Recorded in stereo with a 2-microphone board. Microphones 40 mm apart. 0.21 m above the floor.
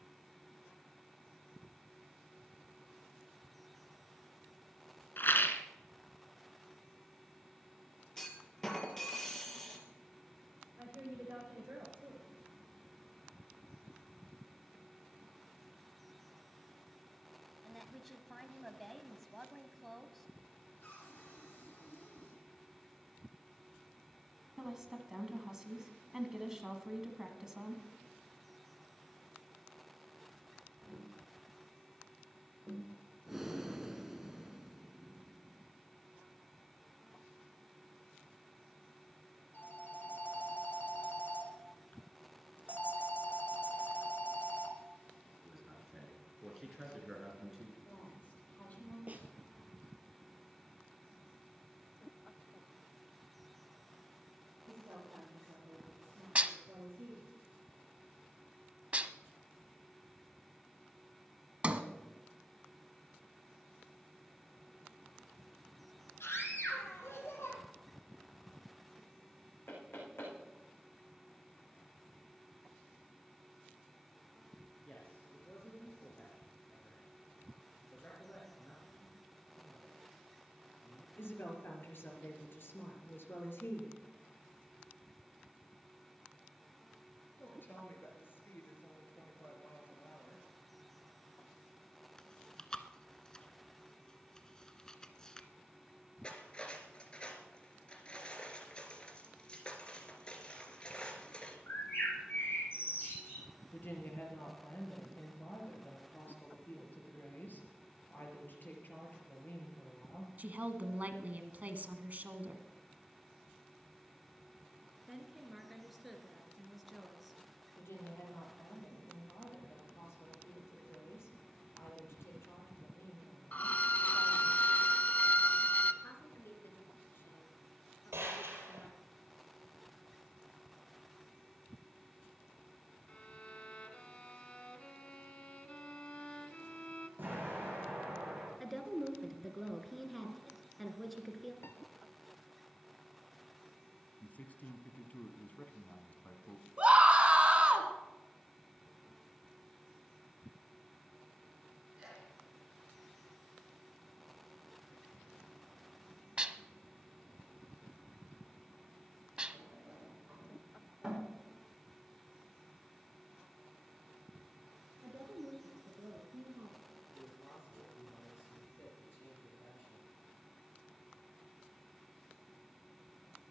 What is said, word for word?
I step down to Hussey's and get a shelf for you to practice on. Well, she trusted her husband too. How'd you know? Isabel found herself able to smile as well as he did. Don't tell me that the speed is only twenty-five miles an hour. Virginia had not planned anything farther than a possible appeal to the Grays, either to take charge of Lorene for a while. She held them lightly in place on her shoulder. Then King Mark understood that and was jealous. Virginia had not planned anything farther than a possible appeal to the Grays, either to take charge of Lorene for a while. Passing beneath the deep shade of the door. A double movement of the globe he inhabited, and of which he could feel. In sixteen fifty-two, it was recognized by Pope. A double movement of the globe he inhabited. It was possible he might have seen fit to change the fashion.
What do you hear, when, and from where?
5.2 s a rattle: 60° left (ahead or behind), 1.4 m
8.2 s a clunk: 10° left (ahead or behind), 2.5 m
10.8 s a woman speaking: 45° right (ahead or behind), 9.5 m
17.6 s a woman speaking: 5° left (ahead or behind), 1.1 m
20.8 s a cupboard door: 55° left (ahead or behind), 8.5 m
24.6 s a woman speaking: 10° right (ahead or behind), 1.7 m
30.9 s tapping: 15° right (ahead or behind), 4.5 m
33.3 s breathing: 10° right (ahead or behind), 1.4 m
39.5 s a phone ringing: 45° left (ahead or behind), 1.9 m
45.4 s a man speaking: 5° right (ahead or behind), 3 m
47.8 s a woman speaking: 40° left (ahead or behind), 8 m
49.1 s a snare drum: 40° right (ahead or behind), 1.9 m
54.7 s a woman speaking: 70° right (ahead or behind), 5 m
56.4 s dishes clattering: 30° right (ahead or behind), 0.7 m
61.6 s a sliding door: 25° right (ahead or behind), 1.2 m
66.2 s a scream: 80° left, 5.5 m
69.7 s knocking: 65° left (ahead or behind), 10 m
74.8 s a man speaking: 35° left (ahead or behind), 3 m
81.2 s a woman speaking: 65° left (ahead or behind), 4 m
87.4 s a woman speaking: 55° left (ahead or behind), 4 m
92.2 s chewing: 15° left (ahead or behind), 0.9 m
96.2 s cutlery clinking: 25° left (ahead or behind), 2.5 m
101.7 s a bird: 65° left (ahead or behind), 5.5 m
103.7 s a woman speaking: 50° left (ahead or behind), 5 m
110.4 s a woman speaking: 40° right (ahead or behind), 1.4 m
115.1 s a woman speaking: centre (ahead or behind), 2.5 m
117.8 s a woman speaking: 80° left, 6 m
123.5 s a violin: 45° left (ahead or behind), 0.8 m
126.0 s a woman speaking: 60° left (ahead or behind), 2.5 m
128.1 s a gunshot: 80° right, 3.5 m
133.1 s a violin: 30° left (ahead or behind), 1.0 m
137.2 s an explosion: 50° right (ahead or behind), 9.5 m
138.6 s a woman speaking: centre (ahead or behind), 2.5 m
141.6 s a piano: 70° left (ahead or behind), 1.0 m
144.2 s a man speaking: 40° left (ahead or behind), 1.3 m
146.8 s a scream: 25° right (ahead or behind), 2 m
152.0 s a sneeze: 30° right (ahead or behind), 7.5 m
156.4 s dishes clattering: 25° right (ahead or behind), 0.7 m
159.5 s a sliding door: 20° right (ahead or behind), 7 m
165.0 s a woman speaking: 55° right (ahead or behind), 2 m
167.1 s a man speaking: 60° left (ahead or behind), 4.5 m